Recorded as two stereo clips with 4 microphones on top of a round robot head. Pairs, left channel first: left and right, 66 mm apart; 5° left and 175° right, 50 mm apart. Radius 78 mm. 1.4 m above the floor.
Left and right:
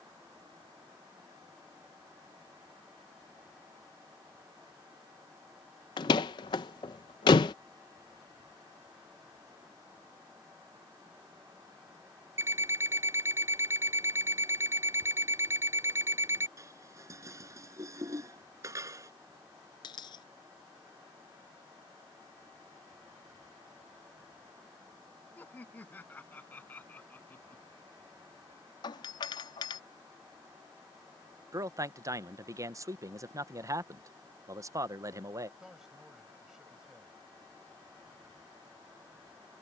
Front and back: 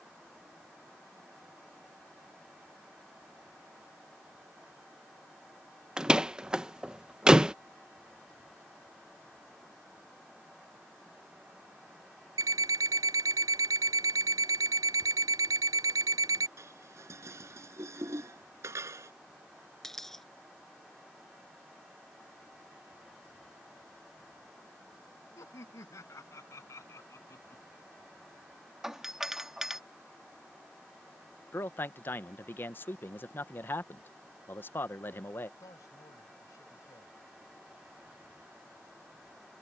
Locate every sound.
6.0 s a door slam: 110° left
12.4 s an alarm clock: 150° right
16.6 s dishes clattering: 140° right
19.8 s a dropped coin: 85° left
25.4 s laughter: 25° left
28.8 s a doorbell: 100° left
31.5 s a man speaking: 50° right
35.6 s a man speaking: 5° right